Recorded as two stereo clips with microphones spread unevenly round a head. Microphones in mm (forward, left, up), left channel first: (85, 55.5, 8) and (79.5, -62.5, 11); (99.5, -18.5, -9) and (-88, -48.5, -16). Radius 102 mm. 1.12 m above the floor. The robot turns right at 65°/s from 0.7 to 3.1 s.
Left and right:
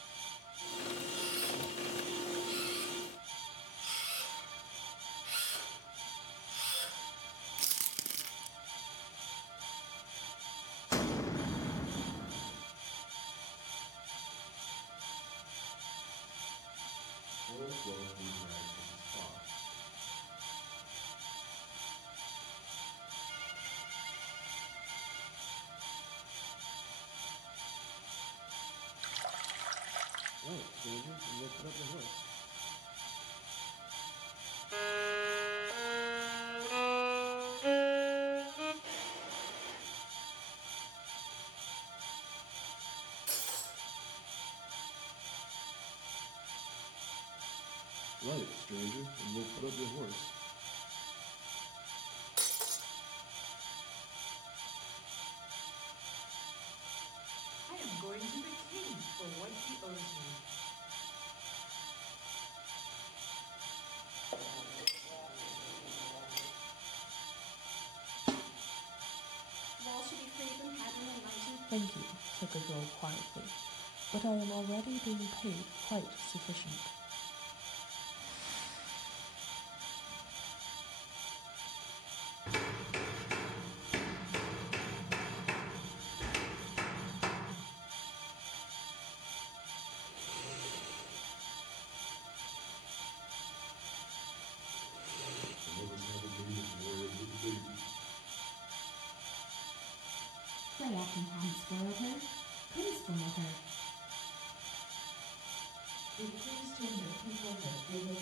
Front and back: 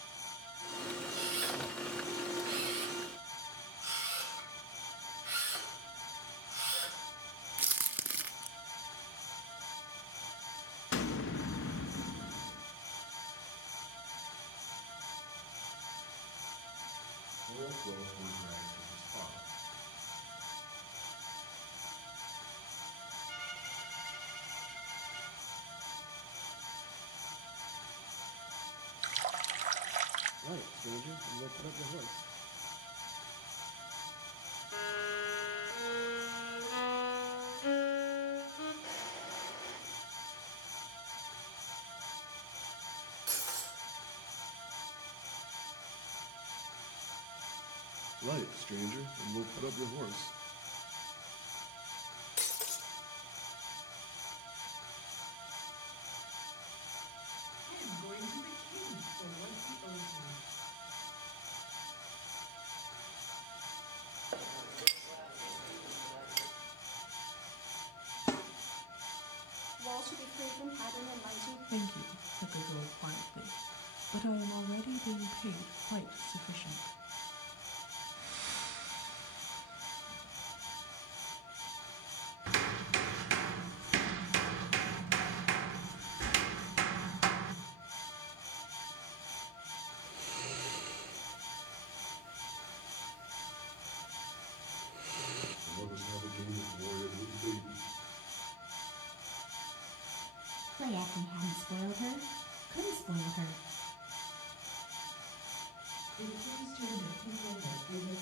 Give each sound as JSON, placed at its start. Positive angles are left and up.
{"t": 1.1, "sound": "a camera shutter", "azimuth_deg": 135, "distance_m": 6.5}
{"t": 7.6, "sound": "a crack", "azimuth_deg": -90, "distance_m": 0.9}
{"t": 10.9, "sound": "an explosion", "azimuth_deg": 25, "distance_m": 0.5}
{"t": 17.5, "sound": "a man speaking", "azimuth_deg": -135, "distance_m": 5.5}
{"t": 23.3, "sound": "a violin", "azimuth_deg": -75, "distance_m": 1.8}
{"t": 29.0, "sound": "a running tap", "azimuth_deg": -120, "distance_m": 0.5}
{"t": 30.4, "sound": "a man speaking", "azimuth_deg": -130, "distance_m": 0.9}
{"t": 34.7, "sound": "a violin", "azimuth_deg": -10, "distance_m": 1.1}
{"t": 38.8, "sound": "a drawer", "azimuth_deg": -60, "distance_m": 4.5}
{"t": 43.3, "sound": "breaking glass", "azimuth_deg": -100, "distance_m": 7.5}
{"t": 48.2, "sound": "a man speaking", "azimuth_deg": -135, "distance_m": 1.2}
{"t": 52.4, "sound": "breaking glass", "azimuth_deg": -40, "distance_m": 1.5}
{"t": 57.7, "sound": "a woman speaking", "azimuth_deg": -25, "distance_m": 4.0}
{"t": 64.3, "sound": "a clink", "azimuth_deg": 150, "distance_m": 1.3}
{"t": 68.3, "sound": "a snare drum", "azimuth_deg": -60, "distance_m": 0.8}
{"t": 69.8, "sound": "a woman speaking", "azimuth_deg": -100, "distance_m": 4.0}
{"t": 71.7, "sound": "a woman speaking", "azimuth_deg": 35, "distance_m": 1.0}
{"t": 78.2, "sound": "breathing", "azimuth_deg": -155, "distance_m": 2.0}
{"t": 82.5, "sound": "hammering", "azimuth_deg": 180, "distance_m": 1.2}
{"t": 90.0, "sound": "snoring", "azimuth_deg": -130, "distance_m": 1.4}
{"t": 95.7, "sound": "a man speaking", "azimuth_deg": -120, "distance_m": 4.5}
{"t": 100.8, "sound": "a woman speaking", "azimuth_deg": 135, "distance_m": 1.4}
{"t": 106.2, "sound": "a woman speaking", "azimuth_deg": -25, "distance_m": 7.5}